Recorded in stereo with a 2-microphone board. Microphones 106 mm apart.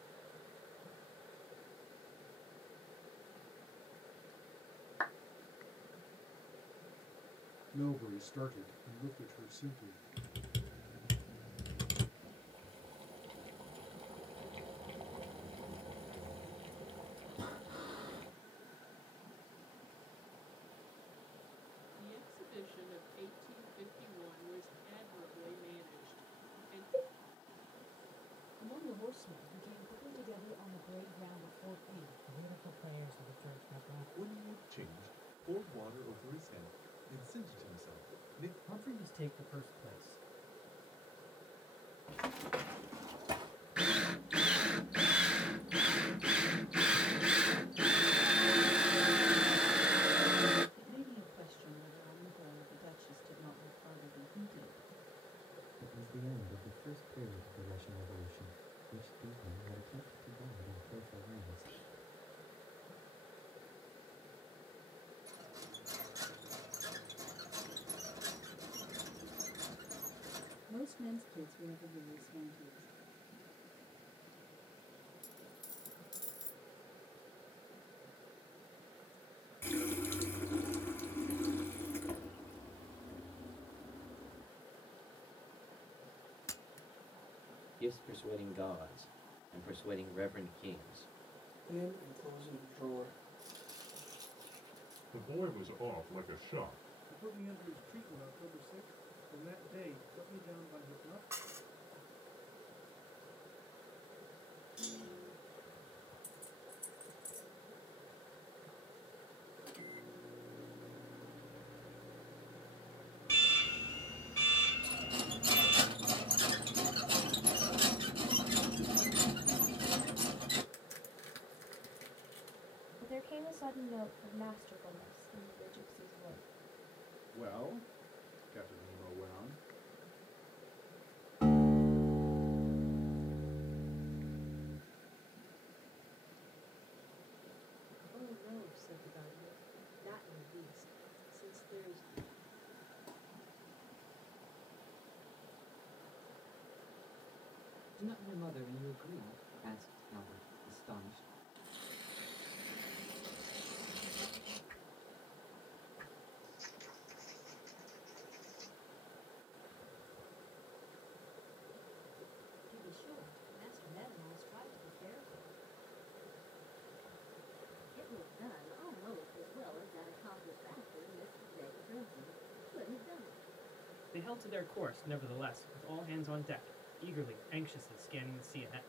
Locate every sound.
5.0 s a clap: 15° left (ahead or behind), 0.9 m
7.7 s a man speaking: 30° left (ahead or behind), 1.7 m
10.2 s typing on a keyboard: 45° left (ahead or behind), 0.8 m
12.2 s boiling: 65° right (ahead or behind), 0.9 m
17.3 s breathing: 50° right (ahead or behind), 1.5 m
22.0 s a woman speaking: 10° right (ahead or behind), 2 m
26.9 s a cowbell: 5° right (ahead or behind), 1.5 m
28.6 s a woman speaking: 30° left (ahead or behind), 2.5 m
32.3 s a man speaking: 55° right (ahead or behind), 1.8 m
34.1 s a man speaking: 30° right (ahead or behind), 1.7 m
38.7 s a man speaking: 20° left (ahead or behind), 1.3 m
42.1 s running footsteps: 15° left (ahead or behind), 1.1 m; by 43.5 s 45° right (ahead or behind), 1.7 m
43.8 s a drill: 10° right (ahead or behind), 0.6 m
50.8 s a woman speaking: 35° right (ahead or behind), 1.8 m
55.8 s a man speaking: 15° right (ahead or behind), 3 m
61.6 s whispering: 15° left (ahead or behind), 1.3 m
65.3 s cutlery clinking: 35° right (ahead or behind), 0.9 m
70.7 s a woman speaking: 15° right (ahead or behind), 1.7 m
75.2 s a dropped coin: 40° left (ahead or behind), 0.7 m
79.6 s a running tap: 20° left (ahead or behind), 1.0 m
86.5 s a camera shutter: 30° left (ahead or behind), 0.5 m
87.8 s a man speaking: 10° left (ahead or behind), 1.7 m
91.7 s a drawer: 5° left (ahead or behind), 1.8 m
93.4 s chopping: 35° right (ahead or behind), 1.2 m
95.1 s a man speaking: 40° right (ahead or behind), 2 m
97.1 s a man speaking: 10° right (ahead or behind), 1.6 m
101.3 s dishes clattering: 25° right (ahead or behind), 0.9 m
104.8 s a clunk: 10° right (ahead or behind), 1.0 m
106.2 s keys jangling: 15° right (ahead or behind), 2.5 m
109.6 s a microwave: 15° right (ahead or behind), 1.8 m
113.3 s an alarm: 20° left (ahead or behind), 2.5 m
114.8 s cutlery clinking: 55° right (ahead or behind), 1.5 m
120.7 s a crack: 25° left (ahead or behind), 1.4 m
123.0 s a woman speaking: 15° right (ahead or behind), 3 m
127.3 s a man speaking: centre (ahead or behind), 1.2 m
131.4 s a guitar: 5° left (ahead or behind), 3 m
138.1 s a woman speaking: 30° right (ahead or behind), 1.9 m
142.2 s an explosion: 5° left (ahead or behind), 2.5 m
148.0 s a man speaking: 20° right (ahead or behind), 2.5 m
151.6 s tearing paper: 50° right (ahead or behind), 1.3 m
154.7 s a whoosh: 20° left (ahead or behind), 2 m
156.4 s scissors: 30° right (ahead or behind), 2 m
162.7 s a woman speaking: 20° right (ahead or behind), 3 m
167.9 s a woman speaking: 10° left (ahead or behind), 1.4 m
174.1 s a man speaking: 20° left (ahead or behind), 1.1 m